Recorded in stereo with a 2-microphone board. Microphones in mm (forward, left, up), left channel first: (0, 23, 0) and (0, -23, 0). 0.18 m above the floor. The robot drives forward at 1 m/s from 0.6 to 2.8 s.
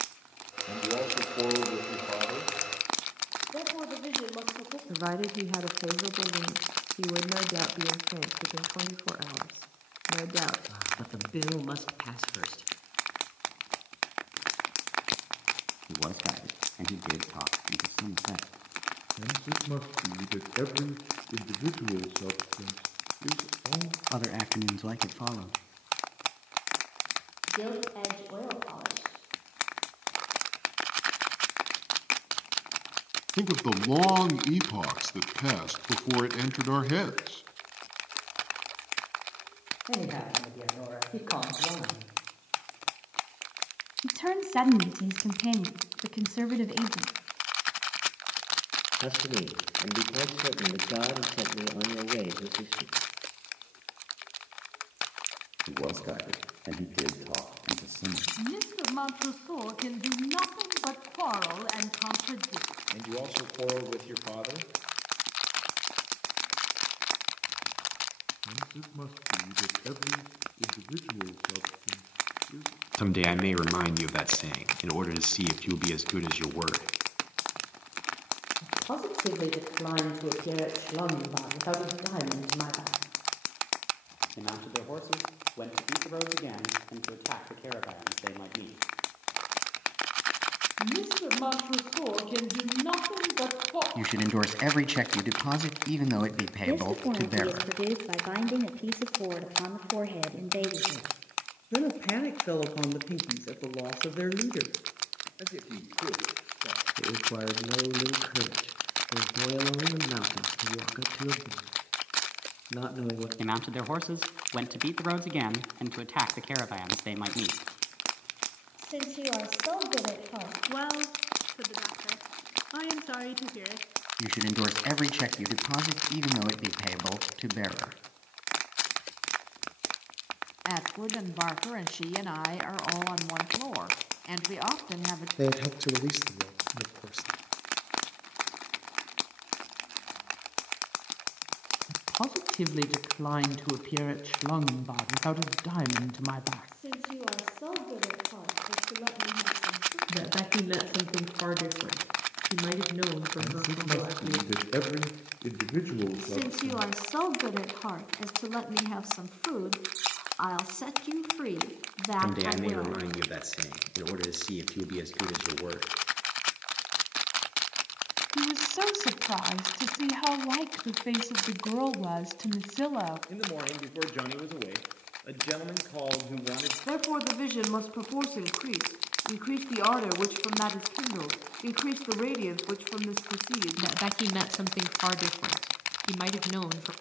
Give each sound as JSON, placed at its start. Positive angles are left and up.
{"t": 0.7, "sound": "a man speaking", "side_deg": -65, "distance_m": 6.0}
{"t": 3.5, "sound": "a woman speaking", "side_deg": 30, "distance_m": 6.0}
{"t": 4.9, "sound": "a woman speaking", "side_deg": -45, "distance_m": 1.5}
{"t": 10.7, "sound": "a man speaking", "side_deg": 25, "distance_m": 2.5}
{"t": 15.9, "sound": "a man speaking", "side_deg": -40, "distance_m": 1.3}
{"t": 19.2, "sound": "a man speaking", "side_deg": 35, "distance_m": 2.5}
{"t": 24.1, "sound": "a man speaking", "side_deg": -5, "distance_m": 1.1}
{"t": 27.5, "sound": "a woman speaking", "side_deg": 30, "distance_m": 9.0}
{"t": 33.4, "sound": "a man speaking", "side_deg": 0, "distance_m": 1.1}
{"t": 39.9, "sound": "a man speaking", "side_deg": 30, "distance_m": 9.5}
{"t": 44.0, "sound": "a woman speaking", "side_deg": -15, "distance_m": 1.1}
{"t": 49.0, "sound": "a man speaking", "side_deg": -25, "distance_m": 4.0}
{"t": 55.7, "sound": "a man speaking", "side_deg": -70, "distance_m": 4.0}
{"t": 58.4, "sound": "a woman speaking", "side_deg": 30, "distance_m": 1.4}
{"t": 62.9, "sound": "a man speaking", "side_deg": -15, "distance_m": 4.0}
{"t": 68.5, "sound": "a man speaking", "side_deg": 25, "distance_m": 1.7}
{"t": 73.0, "sound": "a man speaking", "side_deg": 20, "distance_m": 1.4}
{"t": 78.6, "sound": "a woman speaking", "side_deg": 80, "distance_m": 8.0}
{"t": 84.4, "sound": "a man speaking", "side_deg": 75, "distance_m": 4.5}
{"t": 90.8, "sound": "a woman speaking", "side_deg": 20, "distance_m": 6.5}
{"t": 94.0, "sound": "a man speaking", "side_deg": -10, "distance_m": 1.2}
{"t": 96.7, "sound": "a woman speaking", "side_deg": -50, "distance_m": 3.5}
{"t": 101.7, "sound": "a woman speaking", "side_deg": 55, "distance_m": 2.5}
{"t": 105.4, "sound": "a man speaking", "side_deg": -45, "distance_m": 4.0}
{"t": 107.0, "sound": "a man speaking", "side_deg": 20, "distance_m": 2.0}
{"t": 113.4, "sound": "a man speaking", "side_deg": -30, "distance_m": 1.2}
{"t": 118.8, "sound": "a woman speaking", "side_deg": -20, "distance_m": 4.5}
{"t": 120.7, "sound": "a woman speaking", "side_deg": 45, "distance_m": 2.0}
{"t": 124.2, "sound": "a man speaking", "side_deg": -10, "distance_m": 1.2}
{"t": 130.7, "sound": "a woman speaking", "side_deg": 10, "distance_m": 1.1}
{"t": 135.4, "sound": "a man speaking", "side_deg": 0, "distance_m": 2.5}
{"t": 141.9, "sound": "a woman speaking", "side_deg": 25, "distance_m": 1.1}
{"t": 146.7, "sound": "a woman speaking", "side_deg": 15, "distance_m": 5.5}
{"t": 150.1, "sound": "a woman speaking", "side_deg": -50, "distance_m": 3.0}
{"t": 153.4, "sound": "a man speaking", "side_deg": 60, "distance_m": 3.5}
{"t": 156.2, "sound": "a woman speaking", "side_deg": 15, "distance_m": 2.0}
{"t": 162.2, "sound": "a man speaking", "side_deg": -5, "distance_m": 2.5}
{"t": 168.3, "sound": "a woman speaking", "side_deg": 0, "distance_m": 1.4}
{"t": 173.3, "sound": "a man speaking", "side_deg": 40, "distance_m": 3.5}
{"t": 176.9, "sound": "a woman speaking", "side_deg": 35, "distance_m": 1.8}
{"t": 183.8, "sound": "a woman speaking", "side_deg": 5, "distance_m": 1.6}